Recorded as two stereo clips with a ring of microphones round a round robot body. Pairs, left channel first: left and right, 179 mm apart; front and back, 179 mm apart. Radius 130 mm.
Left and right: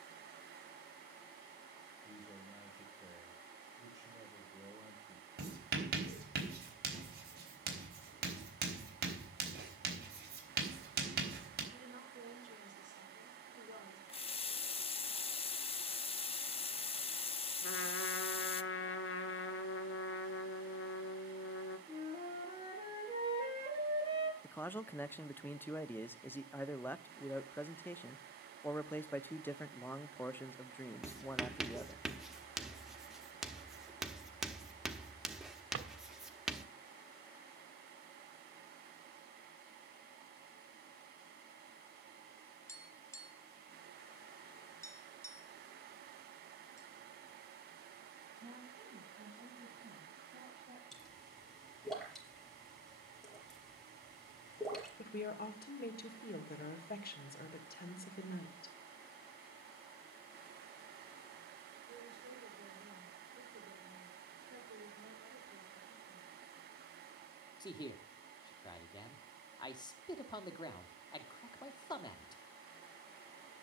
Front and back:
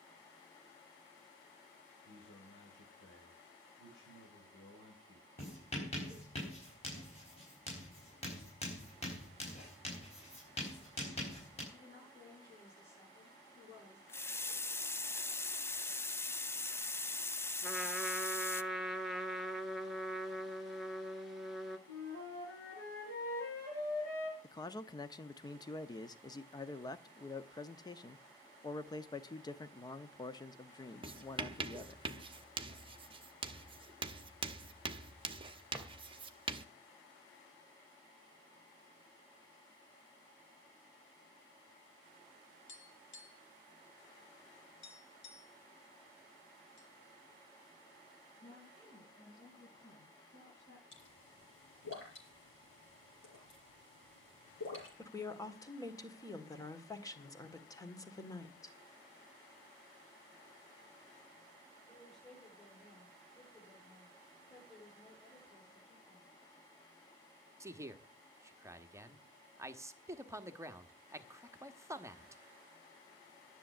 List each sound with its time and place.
2.0 s a man speaking: 15° right, 3 m
5.4 s writing: 65° right, 4.5 m
11.7 s a woman speaking: 45° right, 9 m
14.1 s a running tap: 65° left, 0.6 m
17.6 s a trumpet: 90° left, 1.6 m
21.9 s a flute: 30° right, 6.5 m
24.4 s a man speaking: 25° left, 0.7 m
31.0 s writing: 175° right, 0.9 m
35.7 s a drawer: 95° right, 1.4 m
42.7 s tapping: 15° left, 2.5 m
48.4 s a woman speaking: 40° right, 4 m
50.9 s a pop: straight ahead, 5.5 m
55.0 s a woman speaking: 70° left, 1.9 m
61.9 s a woman speaking: 65° right, 7.5 m
67.6 s a man speaking: 125° left, 1.1 m